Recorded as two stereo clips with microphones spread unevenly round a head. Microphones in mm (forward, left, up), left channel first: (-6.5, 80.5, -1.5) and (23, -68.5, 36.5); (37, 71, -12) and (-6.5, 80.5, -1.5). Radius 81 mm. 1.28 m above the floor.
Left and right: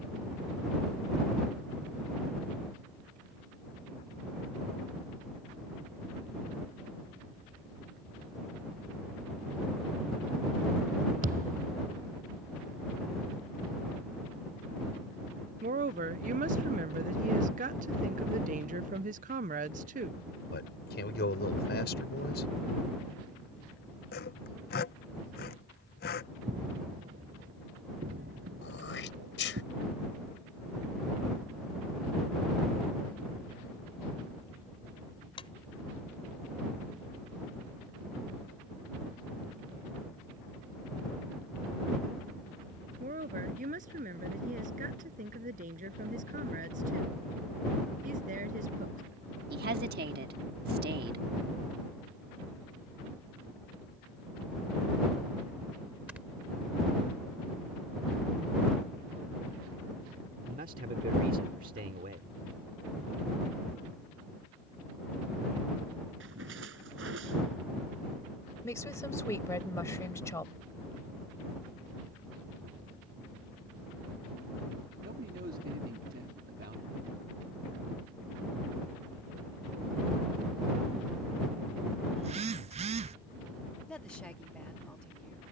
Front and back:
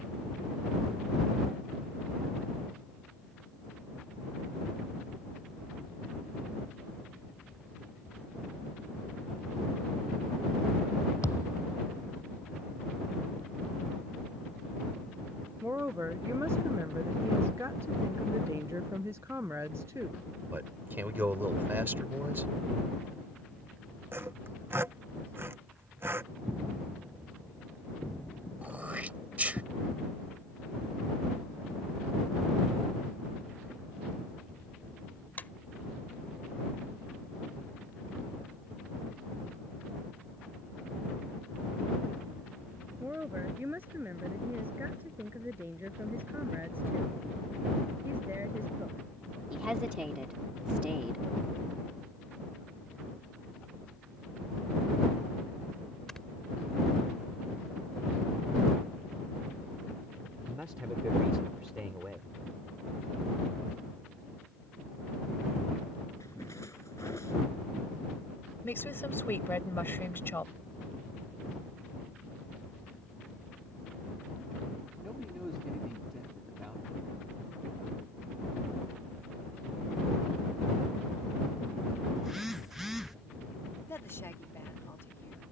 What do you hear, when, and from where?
11.2 s a thud: 45° right
15.6 s a woman speaking: 125° right
20.5 s a man speaking: 130° left
24.1 s sawing: 130° left
26.5 s footsteps: 125° right; by 29.6 s 80° right
28.6 s throat clearing: 125° left
35.4 s a clap: 40° left
43.0 s a woman speaking: 120° right
49.5 s a woman speaking: 110° right
56.1 s snoring: 115° right
60.5 s a man speaking: 120° right
66.2 s a splash: 80° right
68.6 s a woman speaking: 25° left
75.0 s a man speaking: 115° right
82.2 s a phone buzzing: 90° right
83.9 s a woman speaking: 15° left